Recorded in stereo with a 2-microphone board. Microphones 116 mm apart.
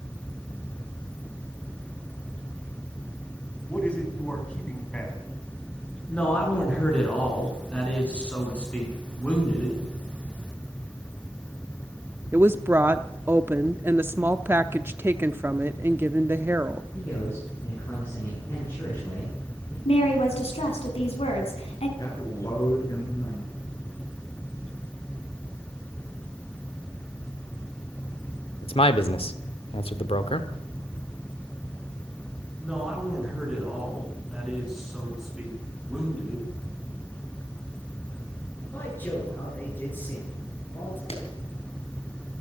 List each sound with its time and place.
3.7 s a man speaking: 10° left (ahead or behind), 5 m
6.1 s a man speaking: 10° left (ahead or behind), 8 m
12.3 s a woman speaking: 20° right (ahead or behind), 0.6 m
16.9 s a man speaking: 20° left (ahead or behind), 8.5 m
19.9 s a woman speaking: 60° left (ahead or behind), 5.5 m
22.0 s a man speaking: 30° left (ahead or behind), 8.5 m
28.6 s a man speaking: 55° left (ahead or behind), 1.6 m
32.6 s a man speaking: 5° right (ahead or behind), 8 m
38.7 s a man speaking: 20° left (ahead or behind), 9.5 m
41.1 s a clap: 60° left (ahead or behind), 4 m